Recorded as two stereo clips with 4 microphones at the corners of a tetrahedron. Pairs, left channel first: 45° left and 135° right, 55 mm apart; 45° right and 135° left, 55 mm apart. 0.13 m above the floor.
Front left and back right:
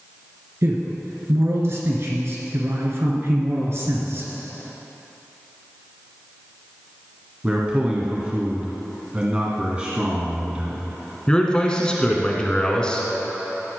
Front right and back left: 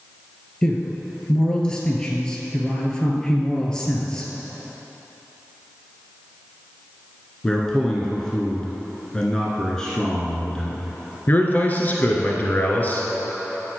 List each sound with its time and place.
0.6 s a man speaking: 115° right, 1.8 m
7.4 s a man speaking: 105° right, 1.4 m
11.3 s a man speaking: 20° right, 1.5 m